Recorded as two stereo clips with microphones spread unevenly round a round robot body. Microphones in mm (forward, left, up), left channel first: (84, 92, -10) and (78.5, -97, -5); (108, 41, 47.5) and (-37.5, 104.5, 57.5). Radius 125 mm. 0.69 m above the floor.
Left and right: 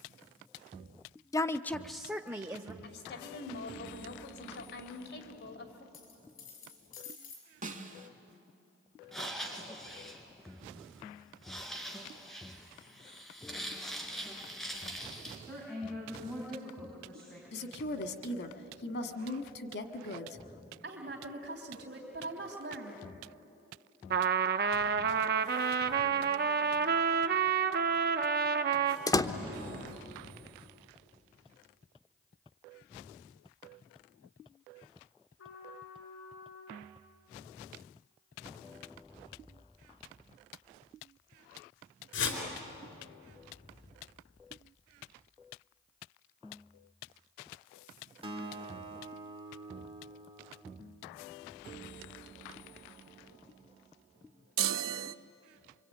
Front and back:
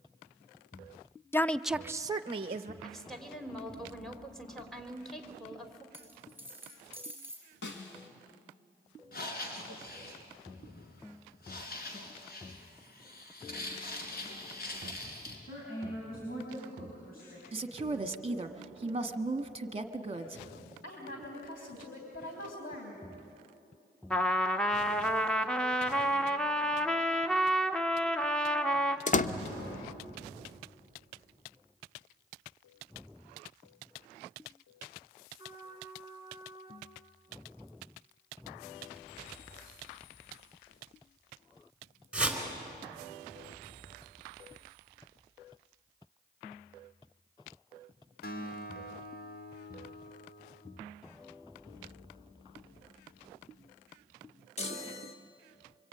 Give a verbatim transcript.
Johnny Chuck certainly is. I've studied and mulled over notebooks until I'm incapable of. To secure this either, he must move to get the goods. I have not been accustomed to it, but I must learn.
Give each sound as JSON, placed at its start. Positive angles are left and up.
{"t": 1.3, "sound": "a woman speaking", "azimuth_deg": 35, "distance_m": 0.6}
{"t": 2.8, "sound": "a woman speaking", "azimuth_deg": 65, "distance_m": 3.0}
{"t": 5.9, "sound": "a dropped coin", "azimuth_deg": 80, "distance_m": 7.0}
{"t": 7.6, "sound": "a snare drum", "azimuth_deg": -45, "distance_m": 2.0}
{"t": 9.1, "sound": "breathing", "azimuth_deg": 0, "distance_m": 4.0}
{"t": 15.5, "sound": "a woman speaking", "azimuth_deg": 5, "distance_m": 6.0}
{"t": 17.5, "sound": "a woman speaking", "azimuth_deg": 105, "distance_m": 1.6}
{"t": 20.8, "sound": "a woman speaking", "azimuth_deg": -65, "distance_m": 3.5}
{"t": 24.1, "sound": "a trumpet", "azimuth_deg": -105, "distance_m": 0.7}
{"t": 29.1, "sound": "a door slam", "azimuth_deg": 15, "distance_m": 1.0}
{"t": 35.4, "sound": "a trumpet", "azimuth_deg": 85, "distance_m": 7.5}
{"t": 42.1, "sound": "a whoosh", "azimuth_deg": 75, "distance_m": 4.0}
{"t": 48.2, "sound": "a guitar", "azimuth_deg": -30, "distance_m": 2.5}
{"t": 54.6, "sound": "a chime", "azimuth_deg": -85, "distance_m": 0.6}